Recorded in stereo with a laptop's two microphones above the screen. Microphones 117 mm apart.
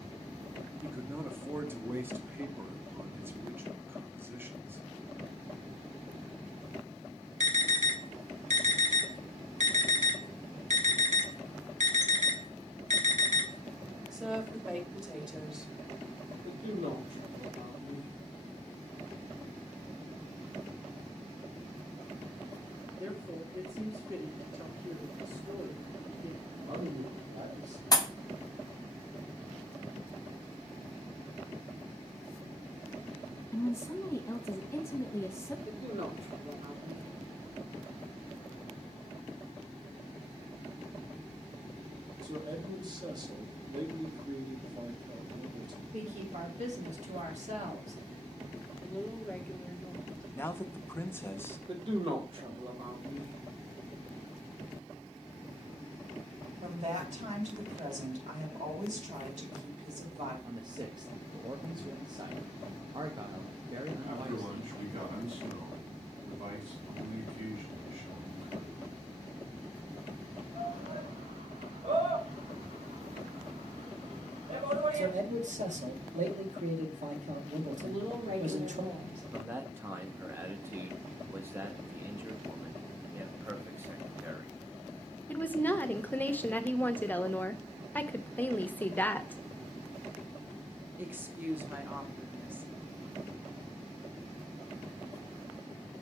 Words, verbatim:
He could not afford to waste paper on his original compositions. Serve the baked potatoes. Do not talk about me. Therefore, it seems fitting to tell here the story in unreal lives. And when somebody else is intimately associated, do not talk about me. Sir Edward Cecil lately created Fight Club Liberty. We keep our business to ourselves. A little regular. Now that the princess... But do not trouble about me. From that time to the present, I have always tried to keep his advice. On the sixth, the orphans were in sight. Argyle, very unwise. After lunch, we got on snow. The device only occasionally shown. Sir Edward Cecil, lately created Viscount Wimbledon, was in trouble. From that time, her attitude was that of the injured woman, yet perfect secretary. It was not inclination that he wanted, Eleanor. I could plainly see that. Excuse my awkwardness.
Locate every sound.
0.8 s a man speaking: 20° right (ahead or behind), 0.9 m
7.4 s an alarm: 85° right, 1.2 m
14.1 s a woman speaking: 5° right (ahead or behind), 1.9 m
16.4 s a man speaking: 75° right (ahead or behind), 4.5 m
23.0 s a woman speaking: 25° right (ahead or behind), 1.6 m
26.4 s a man speaking: 70° right (ahead or behind), 2 m
27.9 s a pop: 30° left (ahead or behind), 0.5 m
33.5 s a woman speaking: 20° left (ahead or behind), 1.2 m
35.6 s a man speaking: 65° right (ahead or behind), 2.5 m
42.2 s a man speaking: 35° right (ahead or behind), 1.9 m
45.9 s a woman speaking: 70° right (ahead or behind), 2 m
48.8 s a woman speaking: 10° left (ahead or behind), 2 m
50.3 s a man speaking: 20° left (ahead or behind), 0.6 m
51.7 s a man speaking: 45° right (ahead or behind), 1.4 m
56.6 s a woman speaking: 70° right (ahead or behind), 2.5 m
60.4 s a man speaking: 35° right (ahead or behind), 0.8 m
64.0 s a man speaking: 70° right (ahead or behind), 3 m
70.5 s a shout: 85° right, 4 m
74.9 s a man speaking: 80° right, 1.3 m
77.8 s a woman speaking: 80° right, 4.5 m
79.3 s a man speaking: 20° right (ahead or behind), 0.8 m
85.3 s a woman speaking: 15° left (ahead or behind), 0.8 m
91.0 s a woman speaking: 15° right (ahead or behind), 0.8 m